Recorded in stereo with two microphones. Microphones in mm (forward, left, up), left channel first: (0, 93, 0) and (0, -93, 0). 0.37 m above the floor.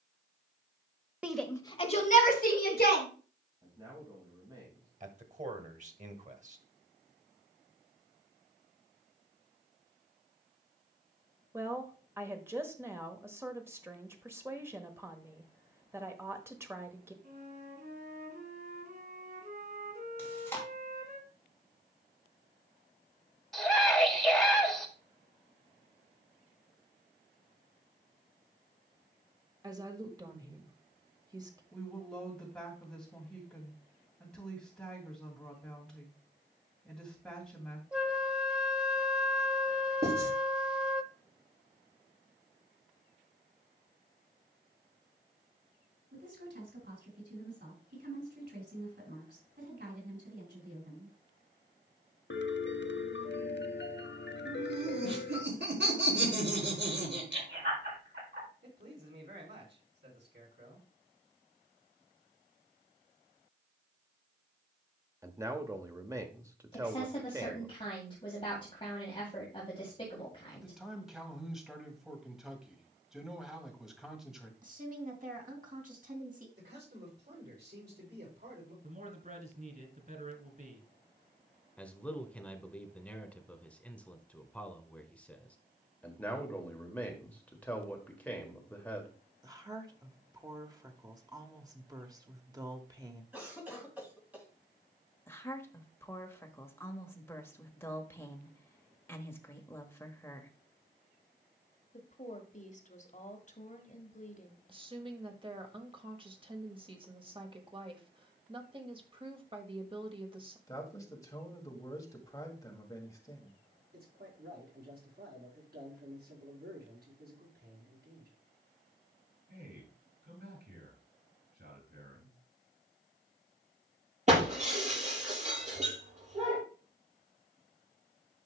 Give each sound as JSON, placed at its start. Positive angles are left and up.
{"t": 1.2, "sound": "a shout", "side_deg": -10, "distance_m": 1.1}
{"t": 3.6, "sound": "a man speaking", "side_deg": -20, "distance_m": 2.5}
{"t": 5.0, "sound": "a man speaking", "side_deg": -45, "distance_m": 1.3}
{"t": 11.5, "sound": "a woman speaking", "side_deg": -15, "distance_m": 1.1}
{"t": 17.2, "sound": "a flute", "side_deg": -55, "distance_m": 1.7}
{"t": 20.2, "sound": "chewing", "side_deg": 10, "distance_m": 2.0}
{"t": 23.5, "sound": "a scream", "side_deg": 0, "distance_m": 1.4}
{"t": 29.6, "sound": "a woman speaking", "side_deg": -20, "distance_m": 1.4}
{"t": 31.7, "sound": "a woman speaking", "side_deg": 5, "distance_m": 3.0}
{"t": 37.9, "sound": "a flute", "side_deg": -5, "distance_m": 0.6}
{"t": 40.0, "sound": "writing", "side_deg": -60, "distance_m": 6.0}
{"t": 46.1, "sound": "a woman speaking", "side_deg": -70, "distance_m": 5.0}
{"t": 52.3, "sound": "a piano", "side_deg": 75, "distance_m": 0.6}
{"t": 54.5, "sound": "laughter", "side_deg": -75, "distance_m": 3.5}
{"t": 58.6, "sound": "a man speaking", "side_deg": -70, "distance_m": 3.0}
{"t": 65.2, "sound": "a man speaking", "side_deg": -15, "distance_m": 0.9}
{"t": 66.7, "sound": "a woman speaking", "side_deg": 25, "distance_m": 2.0}
{"t": 70.5, "sound": "a man speaking", "side_deg": -5, "distance_m": 1.7}
{"t": 74.6, "sound": "a woman speaking", "side_deg": -50, "distance_m": 2.5}
{"t": 76.6, "sound": "a man speaking", "side_deg": -60, "distance_m": 6.5}
{"t": 78.8, "sound": "a man speaking", "side_deg": -45, "distance_m": 1.8}
{"t": 81.8, "sound": "a man speaking", "side_deg": 5, "distance_m": 1.0}
{"t": 86.0, "sound": "a man speaking", "side_deg": 10, "distance_m": 1.5}
{"t": 89.4, "sound": "a woman speaking", "side_deg": -20, "distance_m": 1.1}
{"t": 93.3, "sound": "a cough", "side_deg": -10, "distance_m": 3.0}
{"t": 95.3, "sound": "a woman speaking", "side_deg": 15, "distance_m": 1.1}
{"t": 101.9, "sound": "a woman speaking", "side_deg": 40, "distance_m": 1.3}
{"t": 104.7, "sound": "a woman speaking", "side_deg": -30, "distance_m": 1.4}
{"t": 110.7, "sound": "a man speaking", "side_deg": 20, "distance_m": 1.8}
{"t": 113.9, "sound": "a man speaking", "side_deg": -60, "distance_m": 6.0}
{"t": 119.5, "sound": "a man speaking", "side_deg": -75, "distance_m": 6.0}
{"t": 124.3, "sound": "breaking glass", "side_deg": -40, "distance_m": 4.5}